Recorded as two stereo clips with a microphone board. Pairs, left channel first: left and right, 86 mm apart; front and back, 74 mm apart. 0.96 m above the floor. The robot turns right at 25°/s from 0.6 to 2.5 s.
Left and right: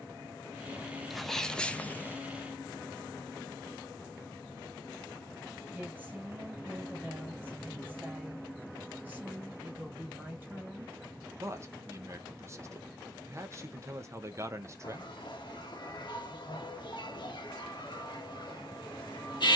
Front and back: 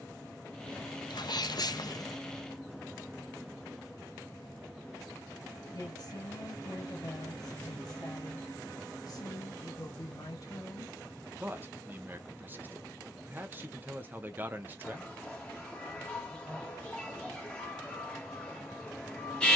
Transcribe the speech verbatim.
It's now thereabouts and say, soon it will be my turn. But, the American persisted, perhaps you can tell us how they got on his track?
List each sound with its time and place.
1.1 s a sneeze: straight ahead, 0.6 m; by 2.2 s 25° left, 0.6 m
5.7 s a woman speaking: 20° right, 1.7 m
11.4 s a man speaking: 125° right, 0.7 m
14.8 s a bell: 75° left, 1.4 m